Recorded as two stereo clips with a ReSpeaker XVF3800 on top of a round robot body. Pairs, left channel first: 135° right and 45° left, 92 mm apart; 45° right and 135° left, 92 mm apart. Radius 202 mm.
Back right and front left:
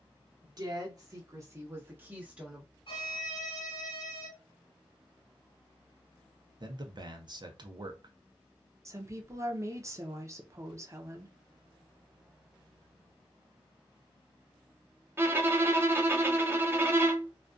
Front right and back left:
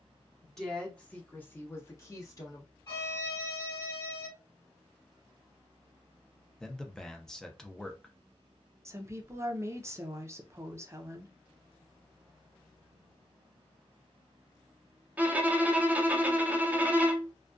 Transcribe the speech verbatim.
Dead secrecy was the keystone of... Then the band set to work. Some people are made so, I suppose, Helen.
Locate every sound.
0.4 s a woman speaking: 40° left, 1.5 m; by 2.7 s 35° right, 1.4 m
2.9 s a violin: 100° right, 1.4 m
6.6 s a man speaking: 40° left, 0.8 m
8.8 s a woman speaking: 90° left, 0.8 m
15.2 s a violin: 80° left, 0.9 m